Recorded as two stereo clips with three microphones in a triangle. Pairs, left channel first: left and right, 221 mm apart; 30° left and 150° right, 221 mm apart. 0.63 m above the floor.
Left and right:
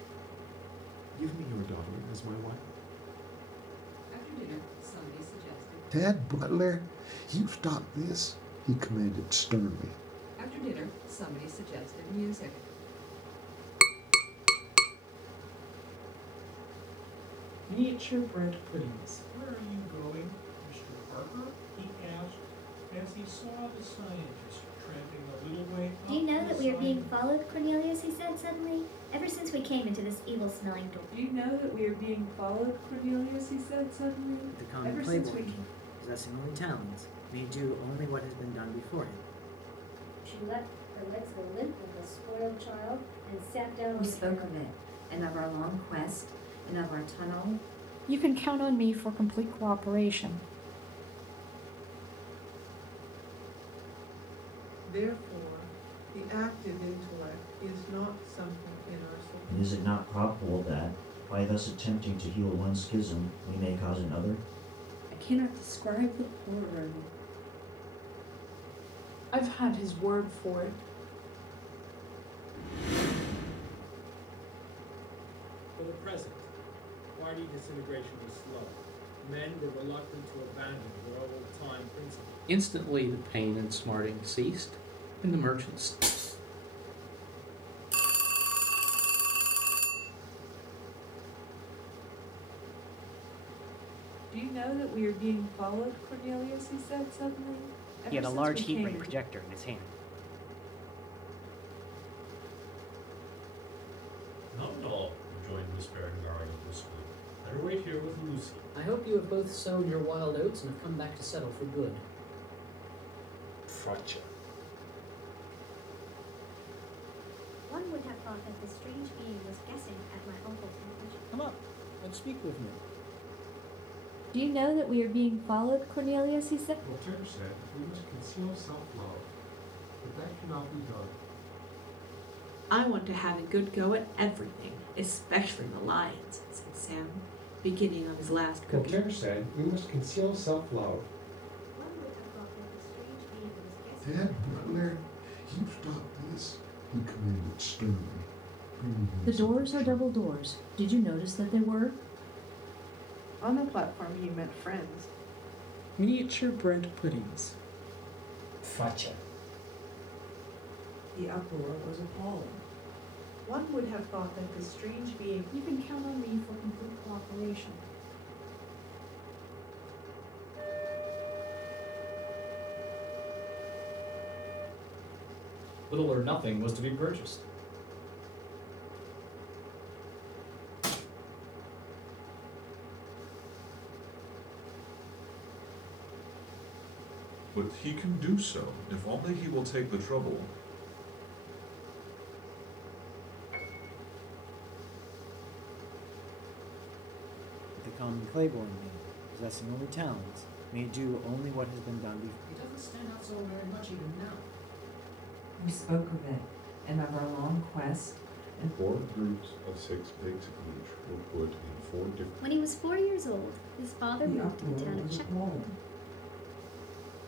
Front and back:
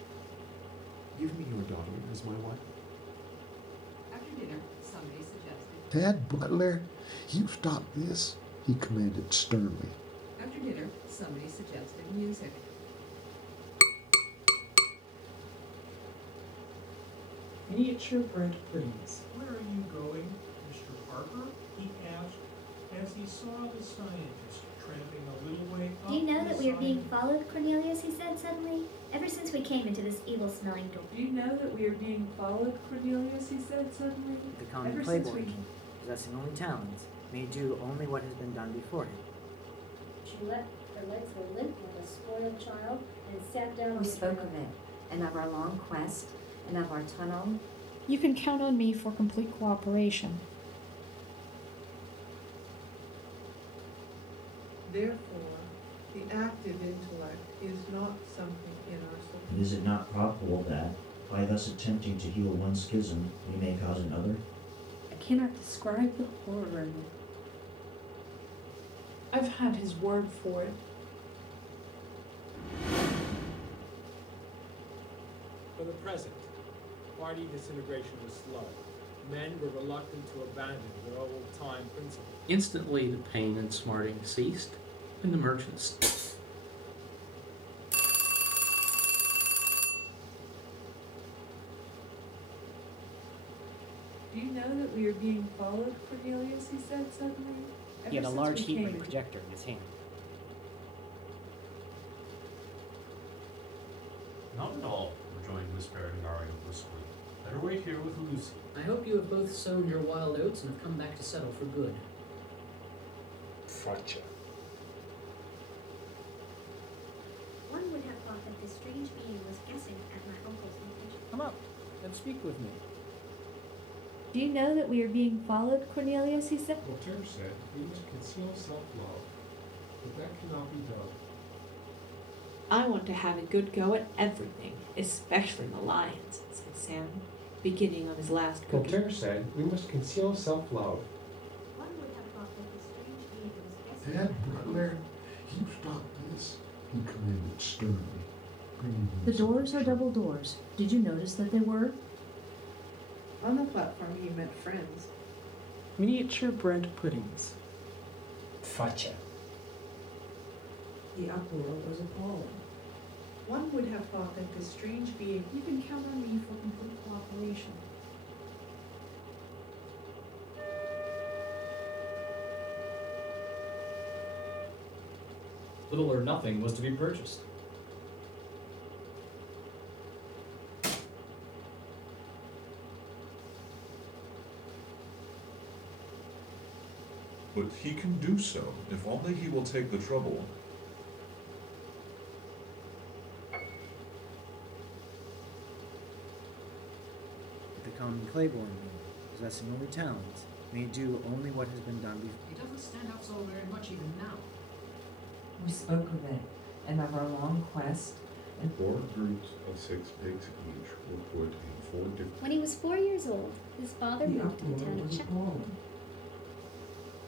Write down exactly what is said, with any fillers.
Give me your daughter as my wife. After dinner, somebody suggested. Tad Butler, you stop this, he commanded sternly. After dinner, somebody suggested music. Miniature bread puddings. Where are you going, Mister Harper? He asked as he saw the scientist tramping a little way up. Do you know that we are being followed, Cornelius? He said suddenly. Ever since we came into this evil-smelling door. Do you know that we are being followed, Cornelius? He said suddenly. The common Ever playboy, we... possessing only talents, may do only what has been done before him. She let her legs go limp like a spoiled child and sat down. We spoke of it, and of our long quest, and of our tunnel. You can count on me for complete cooperation. Therefore, the active intellect is not something in ourselves. And is it not probable that, by thus attempting to heal one schism, we may cause another? I cannot describe the horror. I've had his word for it. For the present, party disintegration was slow. Men were reluctant to abandon their old-time principles. Instantly, the pain and smarting ceased, and the merchants... Do you know that we are being followed, Cornelius? He said suddenly. He had a large heat ray projector in his hand. Not at all, rejoined Miss Berengar briskly. Better wait here with Lucy. I hope you have both sown your wild oats and have come back to settle for good. Fracture. One would have thought that this strange being was guessing at my uncle's intention. Come up and speak with me. Do you know that we are being followed, Cornelius? He said. Voltaire said we must conceal self-love, but that cannot be done. I want to have a good go at everything, especially the lions, said Sam, beginning of his last cookie. Voltaire said we must conceal self-love. One would have thought that the strange being was guessing. Tad Butler, you stop this, he commanded sternly. The doors are double doors. Did you notice that they were? On the platform, he met friends. Miniature bread puddings. Faccia. The uproar was appalling. One would have thought that this strange being... You can count on me for complete cooperation. Little or nothing was to be purchased. But he can do so, if only he will take the trouble. The common Claiborne man, possessing only talents, may do only what has been done before. He doesn't stand out so very much even now. We spoke of it, and of our long quest. And four groups of six pigs each were put in four different... When he was four years old, his father moved to the town of Czech.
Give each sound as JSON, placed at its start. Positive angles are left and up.
{"t": 1.1, "sound": "a man speaking", "azimuth_deg": -110, "distance_m": 1.2}
{"t": 4.1, "sound": "a woman speaking", "azimuth_deg": -55, "distance_m": 4.5}
{"t": 5.9, "sound": "a man speaking", "azimuth_deg": -30, "distance_m": 0.7}
{"t": 10.4, "sound": "a woman speaking", "azimuth_deg": 180, "distance_m": 2.0}
{"t": 13.8, "sound": "tapping", "azimuth_deg": -5, "distance_m": 0.7}
{"t": 17.7, "sound": "a woman speaking", "azimuth_deg": -30, "distance_m": 4.5}
{"t": 19.3, "sound": "a man speaking", "azimuth_deg": -45, "distance_m": 5.5}
{"t": 26.1, "sound": "a woman speaking", "azimuth_deg": -120, "distance_m": 1.9}
{"t": 31.1, "sound": "a woman speaking", "azimuth_deg": -130, "distance_m": 1.7}
{"t": 34.5, "sound": "a man speaking", "azimuth_deg": 110, "distance_m": 1.1}
{"t": 40.2, "sound": "a woman speaking", "azimuth_deg": -40, "distance_m": 4.0}
{"t": 43.9, "sound": "a woman speaking", "azimuth_deg": -75, "distance_m": 3.0}
{"t": 48.1, "sound": "a woman speaking", "azimuth_deg": -15, "distance_m": 0.8}
{"t": 54.9, "sound": "a woman speaking", "azimuth_deg": -110, "distance_m": 2.5}
{"t": 59.5, "sound": "a man speaking", "azimuth_deg": -20, "distance_m": 4.0}
{"t": 65.1, "sound": "a woman speaking", "azimuth_deg": -70, "distance_m": 1.5}
{"t": 69.3, "sound": "a woman speaking", "azimuth_deg": 160, "distance_m": 2.0}
{"t": 72.5, "sound": "a whoosh", "azimuth_deg": 115, "distance_m": 1.5}
{"t": 75.8, "sound": "a man speaking", "azimuth_deg": 120, "distance_m": 2.0}
{"t": 82.5, "sound": "a man speaking", "azimuth_deg": -130, "distance_m": 1.1}
{"t": 86.0, "sound": "breaking glass", "azimuth_deg": -20, "distance_m": 4.5}
{"t": 87.9, "sound": "a phone ringing", "azimuth_deg": -105, "distance_m": 0.9}
{"t": 94.3, "sound": "a woman speaking", "azimuth_deg": 175, "distance_m": 2.0}
{"t": 98.1, "sound": "a man speaking", "azimuth_deg": 175, "distance_m": 0.7}
{"t": 104.5, "sound": "a man speaking", "azimuth_deg": -75, "distance_m": 3.5}
{"t": 108.7, "sound": "a man speaking", "azimuth_deg": -160, "distance_m": 3.0}
{"t": 113.7, "sound": "a man speaking", "azimuth_deg": 70, "distance_m": 1.2}
{"t": 117.7, "sound": "a woman speaking", "azimuth_deg": -10, "distance_m": 2.0}
{"t": 121.3, "sound": "a man speaking", "azimuth_deg": 100, "distance_m": 0.8}
{"t": 124.3, "sound": "a woman speaking", "azimuth_deg": -140, "distance_m": 0.8}
{"t": 126.8, "sound": "a man speaking", "azimuth_deg": -20, "distance_m": 5.0}
{"t": 132.7, "sound": "a woman speaking", "azimuth_deg": -95, "distance_m": 1.5}
{"t": 138.7, "sound": "a man speaking", "azimuth_deg": -65, "distance_m": 2.5}
{"t": 141.7, "sound": "a woman speaking", "azimuth_deg": -55, "distance_m": 4.5}
{"t": 144.0, "sound": "a man speaking", "azimuth_deg": -55, "distance_m": 5.0}
{"t": 149.3, "sound": "a woman speaking", "azimuth_deg": -115, "distance_m": 0.9}
{"t": 153.4, "sound": "a woman speaking", "azimuth_deg": 175, "distance_m": 1.9}
{"t": 156.0, "sound": "a woman speaking", "azimuth_deg": 110, "distance_m": 1.0}
{"t": 158.6, "sound": "a man speaking", "azimuth_deg": -55, "distance_m": 3.0}
{"t": 161.1, "sound": "a woman speaking", "azimuth_deg": -35, "distance_m": 6.5}
{"t": 163.5, "sound": "a woman speaking", "azimuth_deg": -15, "distance_m": 3.0}
{"t": 165.5, "sound": "a woman speaking", "azimuth_deg": -175, "distance_m": 2.0}
{"t": 170.6, "sound": "a flute", "azimuth_deg": -160, "distance_m": 1.6}
{"t": 175.9, "sound": "a man speaking", "azimuth_deg": -30, "distance_m": 3.0}
{"t": 180.8, "sound": "a gunshot", "azimuth_deg": 165, "distance_m": 3.0}
{"t": 187.5, "sound": "a man speaking", "azimuth_deg": -105, "distance_m": 2.0}
{"t": 193.5, "sound": "a piano", "azimuth_deg": 125, "distance_m": 2.0}
{"t": 197.8, "sound": "a man speaking", "azimuth_deg": -140, "distance_m": 0.7}
{"t": 202.5, "sound": "a man speaking", "azimuth_deg": -55, "distance_m": 5.5}
{"t": 205.6, "sound": "a woman speaking", "azimuth_deg": -40, "distance_m": 4.5}
{"t": 208.8, "sound": "a man speaking", "azimuth_deg": -150, "distance_m": 2.5}
{"t": 212.4, "sound": "a woman speaking", "azimuth_deg": 75, "distance_m": 1.2}
{"t": 214.2, "sound": "a woman speaking", "azimuth_deg": -20, "distance_m": 5.5}